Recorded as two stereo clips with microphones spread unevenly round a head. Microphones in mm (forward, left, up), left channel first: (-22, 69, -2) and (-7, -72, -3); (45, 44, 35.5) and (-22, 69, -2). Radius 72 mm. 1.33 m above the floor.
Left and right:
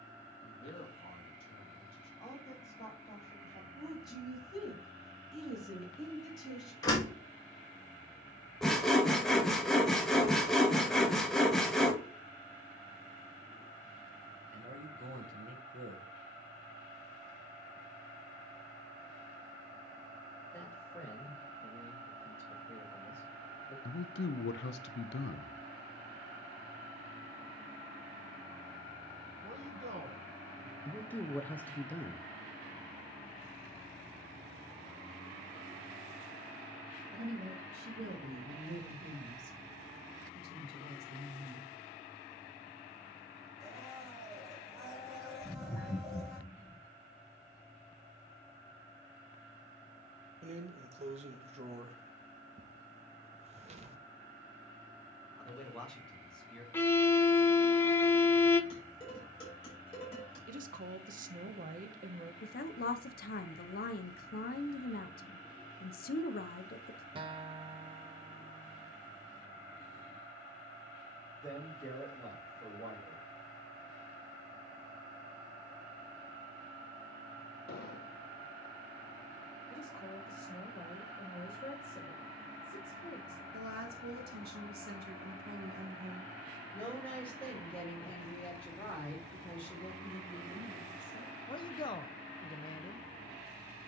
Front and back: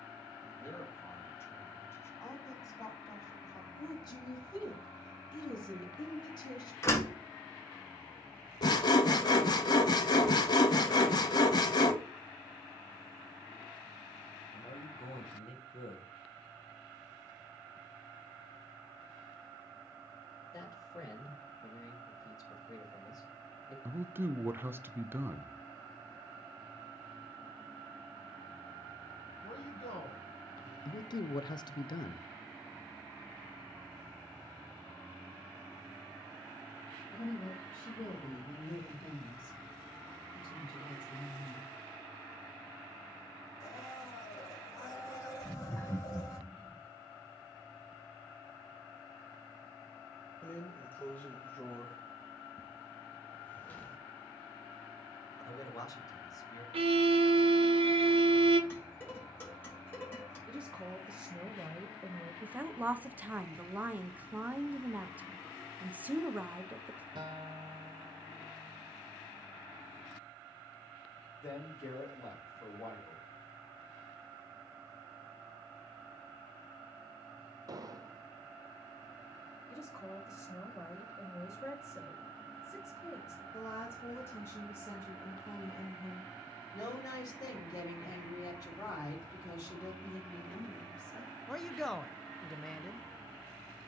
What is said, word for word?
Verifying charges. Albert sparked off and thought, what do you think? It is an invitation. When are you going to make good? That friend, Henry repeats with great awareness. I will do what has to be done. Where you going? I will do what has to be done. Anyway, she will be when Lady Henry's. He turned towards the young man. Opening and closing a drawer. On the way to Washington, Spear... It is called the Snow White and Road. Without loss of time, the lion climbed the mountain and soon arrived at the... Then Garrett left for White Oak. It is called the Snow White and Rose Red sewed. Six plates. The lad's whole attention was centered on the pony under him. No nice thing getting angry at your bride because she built me a new memory, son. Where you going? He demanded.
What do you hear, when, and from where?
0.4 s a man speaking: 40° left, 2.5 m
2.2 s a woman speaking: 30° left, 4 m
3.7 s a woman speaking: 5° left, 3.5 m
6.8 s a door slam: 30° left, 1.4 m
8.6 s sawing: 10° left, 0.9 m
14.5 s a man speaking: 45° right, 1.3 m
20.5 s a man speaking: 20° left, 3 m
23.9 s a man speaking: 100° left, 0.5 m
29.4 s a man speaking: 35° right, 1.3 m
30.9 s a man speaking: 20° left, 0.5 m
37.1 s a woman speaking: 70° right, 1.7 m
43.6 s a blender: 5° left, 3.5 m
45.4 s laughter: 65° left, 3 m
50.4 s a drawer: 55° right, 0.7 m
55.4 s a man speaking: 10° left, 1.3 m
56.7 s a violin: 170° left, 0.7 m
58.7 s dishes clattering: 40° left, 3.5 m
60.5 s a woman speaking: 115° right, 0.8 m
62.4 s a woman speaking: 110° left, 0.7 m
67.2 s a guitar: 140° right, 0.8 m
71.4 s a man speaking: 30° left, 4 m
77.7 s an explosion: 115° left, 0.6 m
79.7 s a woman speaking: 40° left, 3.5 m
83.5 s a woman speaking: 100° right, 1.8 m
86.7 s a woman speaking: 15° left, 4 m
90.0 s a woman speaking: 55° left, 4 m
91.5 s a man speaking: 115° left, 0.5 m